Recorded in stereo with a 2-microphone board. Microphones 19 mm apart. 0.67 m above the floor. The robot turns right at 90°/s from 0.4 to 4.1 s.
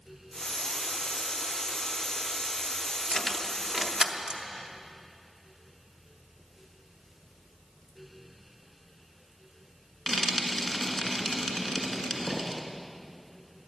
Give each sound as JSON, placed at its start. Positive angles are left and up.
{"t": 3.1, "sound": "keys jangling", "side_deg": 35, "distance_m": 0.6}
{"t": 10.1, "sound": "frying", "side_deg": 25, "distance_m": 1.6}